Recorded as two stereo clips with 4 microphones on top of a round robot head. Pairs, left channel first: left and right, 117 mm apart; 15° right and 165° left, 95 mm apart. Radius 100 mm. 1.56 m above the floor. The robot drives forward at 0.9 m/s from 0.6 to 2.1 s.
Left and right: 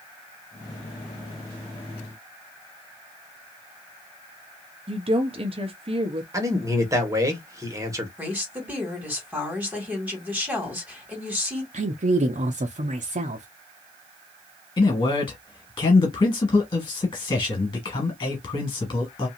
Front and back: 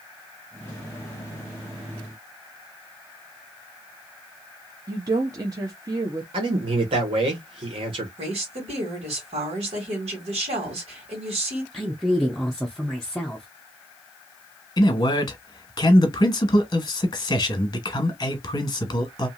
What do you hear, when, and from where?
4.9 s a woman speaking: 130° right, 0.8 m
6.3 s a man speaking: 155° right, 1.4 m
8.2 s a woman speaking: 165° right, 1.9 m
11.7 s a woman speaking: 95° right, 0.5 m
14.8 s a man speaking: 30° left, 1.1 m